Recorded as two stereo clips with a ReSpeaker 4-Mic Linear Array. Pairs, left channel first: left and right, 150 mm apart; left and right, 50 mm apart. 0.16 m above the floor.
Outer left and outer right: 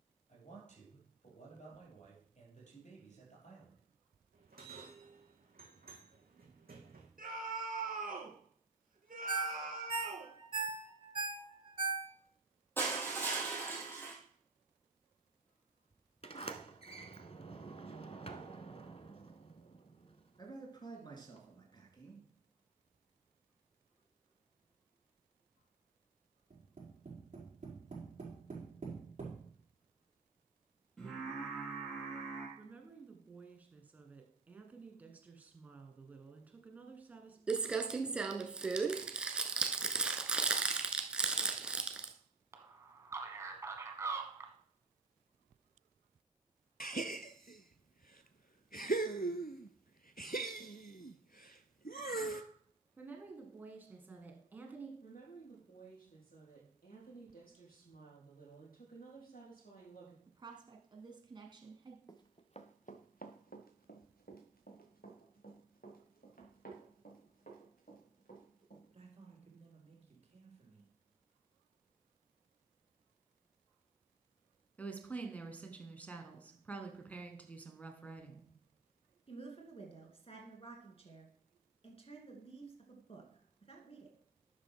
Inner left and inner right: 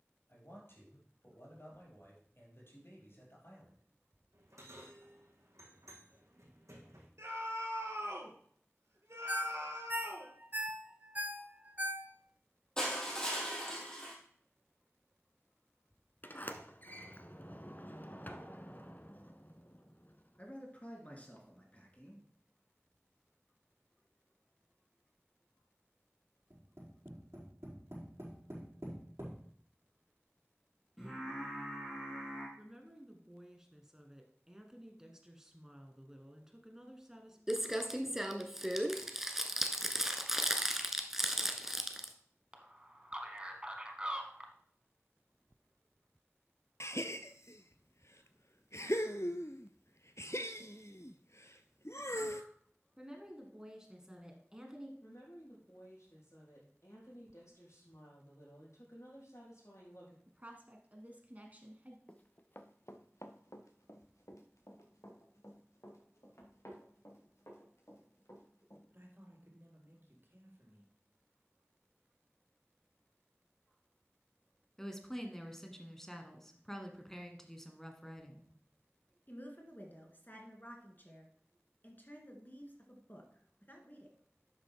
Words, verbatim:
I want to, but what about my wife and the two babies at the island? No! No! I rather pride myself on my packing. Of it, Anthony Dexter smiled a little and took another satisfying disgusting sound of food. Remembering the boyishness of it, Anthony remembering the boyishness of it, Anthony Dexter smiled a little and took another satisfying look at the prospect of this connection had It was plain they were cinching their saddles, probably preparing to do some rough riding. He moved from the window, sat in a rocking chair, and turned the leaves of a book without reading.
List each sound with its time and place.
0.3 s a man speaking: 55° left (ahead or behind), 5 m
4.3 s a bell: 85° right, 3 m
7.2 s a scream: 65° right (ahead or behind), 3 m
9.3 s a ringtone: 35° right (ahead or behind), 0.8 m
12.8 s crushing: 15° left (ahead or behind), 3 m
16.2 s a sliding door: 40° left (ahead or behind), 0.8 m
20.4 s a man speaking: 30° left (ahead or behind), 2.5 m
26.5 s tapping: 55° right (ahead or behind), 5 m
31.0 s singing: 5° left (ahead or behind), 4 m
32.6 s a woman speaking: 10° right (ahead or behind), 1.5 m
37.5 s crumpling: 5° right (ahead or behind), 1.0 m
42.5 s a man speaking: 20° right (ahead or behind), 1.3 m
46.8 s a gasp: 75° left (ahead or behind), 0.7 m
53.0 s a woman speaking: 15° right (ahead or behind), 1.7 m
55.0 s a woman speaking: 75° left (ahead or behind), 5.5 m
60.3 s a woman speaking: 30° right (ahead or behind), 1.2 m
62.1 s running footsteps: 25° left (ahead or behind), 1.1 m; by 68.8 s 65° left (ahead or behind), 6 m
68.9 s a man speaking: 50° right (ahead or behind), 3.5 m
74.8 s a woman speaking: 10° left (ahead or behind), 1.4 m
79.3 s a woman speaking: 40° left (ahead or behind), 2.5 m